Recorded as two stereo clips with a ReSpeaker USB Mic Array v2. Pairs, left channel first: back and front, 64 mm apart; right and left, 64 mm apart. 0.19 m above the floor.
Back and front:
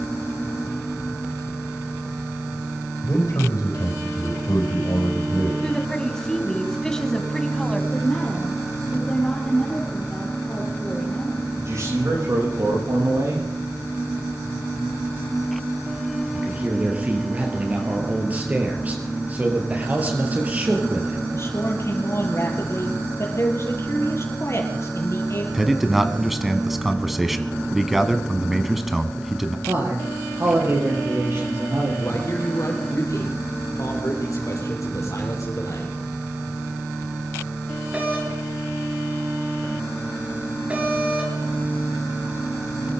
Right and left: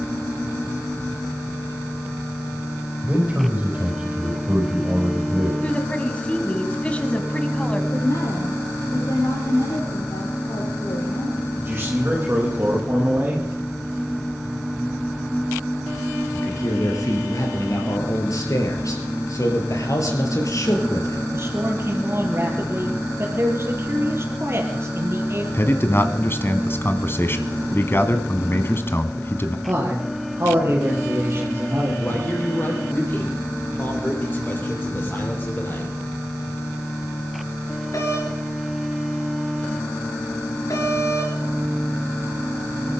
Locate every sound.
3.0 s a man speaking: 155° left, 6 m
5.6 s a woman speaking: 115° right, 1.5 m
7.9 s a woman speaking: 100° right, 8 m
11.6 s a man speaking: 30° left, 8 m
16.3 s a man speaking: 65° right, 3.5 m
21.3 s a man speaking: 135° left, 3.5 m
25.5 s a man speaking: 85° right, 1.2 m
29.7 s a man speaking: 45° left, 5.5 m
32.0 s a man speaking: 145° right, 5 m
37.9 s a doorbell: 65° right, 3.5 m